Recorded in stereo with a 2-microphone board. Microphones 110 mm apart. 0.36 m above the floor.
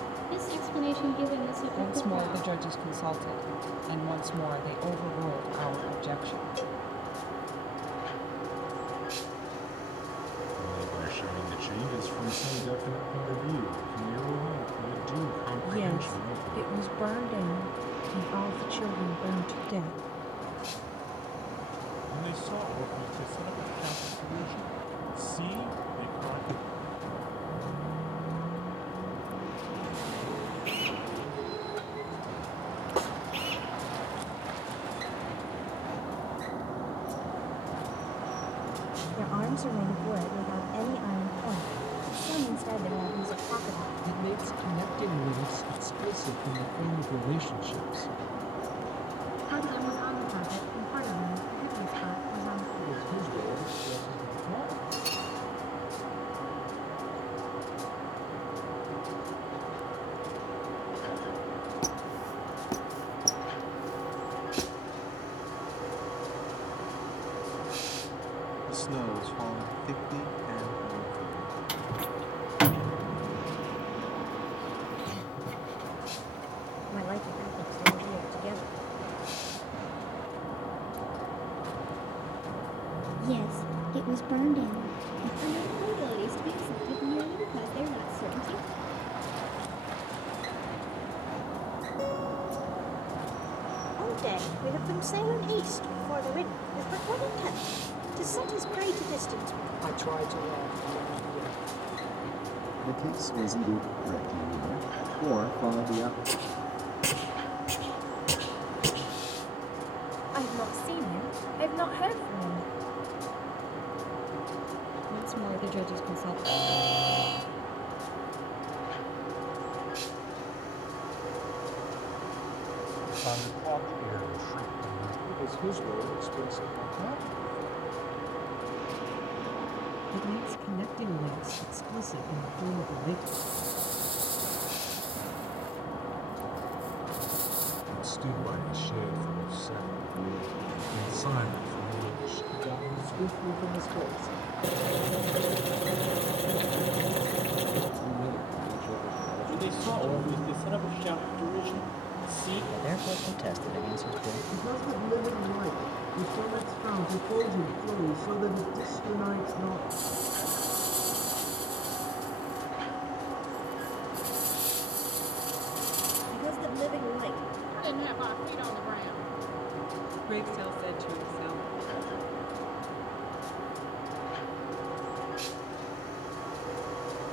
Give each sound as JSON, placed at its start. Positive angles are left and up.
{"t": 0.3, "sound": "a woman speaking", "side_deg": -75, "distance_m": 9.5}
{"t": 1.8, "sound": "a woman speaking", "side_deg": -50, "distance_m": 2.5}
{"t": 6.6, "sound": "a cowbell", "side_deg": 65, "distance_m": 0.7}
{"t": 10.6, "sound": "a man speaking", "side_deg": -20, "distance_m": 5.0}
{"t": 15.6, "sound": "a woman speaking", "side_deg": -15, "distance_m": 1.4}
{"t": 22.1, "sound": "a man speaking", "side_deg": -50, "distance_m": 2.0}
{"t": 26.5, "sound": "a drawer", "side_deg": -80, "distance_m": 5.5}
{"t": 30.6, "sound": "a drill", "side_deg": -75, "distance_m": 5.5}
{"t": 33.0, "sound": "a snare drum", "side_deg": -65, "distance_m": 3.5}
{"t": 39.2, "sound": "a woman speaking", "side_deg": -25, "distance_m": 2.0}
{"t": 44.0, "sound": "a man speaking", "side_deg": -55, "distance_m": 2.5}
{"t": 49.5, "sound": "a woman speaking", "side_deg": -35, "distance_m": 4.5}
{"t": 52.8, "sound": "a man speaking", "side_deg": -75, "distance_m": 8.5}
{"t": 54.9, "sound": "a bell", "side_deg": -65, "distance_m": 4.0}
{"t": 61.8, "sound": "a squeak", "side_deg": 30, "distance_m": 0.5}
{"t": 68.7, "sound": "a man speaking", "side_deg": 5, "distance_m": 1.9}
{"t": 71.7, "sound": "a door slam", "side_deg": -10, "distance_m": 1.5}
{"t": 76.9, "sound": "a woman speaking", "side_deg": 20, "distance_m": 1.1}
{"t": 83.2, "sound": "a woman speaking", "side_deg": -60, "distance_m": 6.0}
{"t": 85.4, "sound": "a woman speaking", "side_deg": -70, "distance_m": 4.5}
{"t": 92.0, "sound": "a guitar", "side_deg": -30, "distance_m": 5.0}
{"t": 94.0, "sound": "a woman speaking", "side_deg": -25, "distance_m": 1.2}
{"t": 99.8, "sound": "a woman speaking", "side_deg": 20, "distance_m": 1.2}
{"t": 102.8, "sound": "a man speaking", "side_deg": -35, "distance_m": 3.0}
{"t": 106.2, "sound": "tape being pulled", "side_deg": -25, "distance_m": 5.5}
{"t": 110.3, "sound": "a woman speaking", "side_deg": 15, "distance_m": 1.7}
{"t": 115.1, "sound": "a woman speaking", "side_deg": -60, "distance_m": 4.5}
{"t": 116.4, "sound": "a buzzer", "side_deg": 35, "distance_m": 2.5}
{"t": 123.1, "sound": "a man speaking", "side_deg": 35, "distance_m": 2.0}
{"t": 125.3, "sound": "a man speaking", "side_deg": -60, "distance_m": 7.0}
{"t": 130.1, "sound": "a man speaking", "side_deg": -20, "distance_m": 3.0}
{"t": 133.3, "sound": "a rattle", "side_deg": -55, "distance_m": 2.5}
{"t": 137.9, "sound": "a man speaking", "side_deg": -40, "distance_m": 4.5}
{"t": 142.5, "sound": "a man speaking", "side_deg": -60, "distance_m": 7.0}
{"t": 144.6, "sound": "boiling", "side_deg": -65, "distance_m": 4.5}
{"t": 148.0, "sound": "a man speaking", "side_deg": -75, "distance_m": 7.0}
{"t": 149.5, "sound": "a man speaking", "side_deg": -45, "distance_m": 8.5}
{"t": 152.7, "sound": "a man speaking", "side_deg": 5, "distance_m": 1.6}
{"t": 154.5, "sound": "a woman speaking", "side_deg": -40, "distance_m": 5.0}
{"t": 159.9, "sound": "a rattle", "side_deg": -55, "distance_m": 9.0}
{"t": 166.3, "sound": "a woman speaking", "side_deg": -80, "distance_m": 5.0}
{"t": 167.7, "sound": "a woman speaking", "side_deg": -40, "distance_m": 1.5}
{"t": 170.3, "sound": "a woman speaking", "side_deg": -50, "distance_m": 5.0}